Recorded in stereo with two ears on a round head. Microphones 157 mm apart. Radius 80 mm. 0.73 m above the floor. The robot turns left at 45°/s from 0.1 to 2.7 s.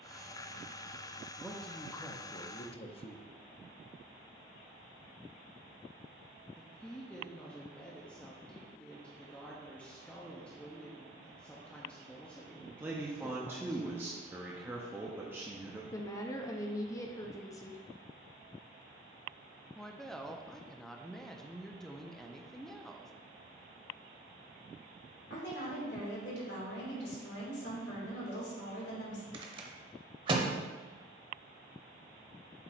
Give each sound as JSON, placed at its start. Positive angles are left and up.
{"t": 1.4, "sound": "a man speaking", "azimuth_deg": -170, "distance_m": 0.7}
{"t": 6.6, "sound": "a woman speaking", "side_deg": 5, "distance_m": 0.8}
{"t": 12.8, "sound": "a man speaking", "side_deg": -10, "distance_m": 0.7}
{"t": 15.9, "sound": "a woman speaking", "side_deg": 20, "distance_m": 0.6}
{"t": 19.8, "sound": "a woman speaking", "side_deg": 5, "distance_m": 0.5}
{"t": 25.3, "sound": "a woman speaking", "side_deg": 65, "distance_m": 2.5}
{"t": 29.3, "sound": "a rattle", "side_deg": -30, "distance_m": 0.8}